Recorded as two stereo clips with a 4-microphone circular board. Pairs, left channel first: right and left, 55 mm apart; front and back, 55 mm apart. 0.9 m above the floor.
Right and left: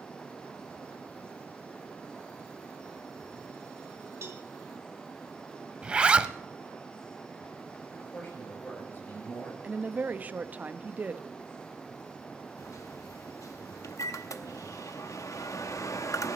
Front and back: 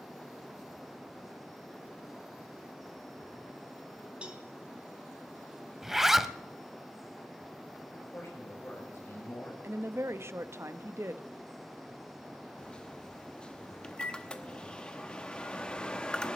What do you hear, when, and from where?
4.2 s a cowbell: 110° left, 1.6 m
5.8 s a zipper: 110° left, 0.7 m
7.9 s a man speaking: 35° right, 6.5 m
9.6 s a woman speaking: 145° left, 0.8 m
12.6 s a microwave: 75° right, 0.9 m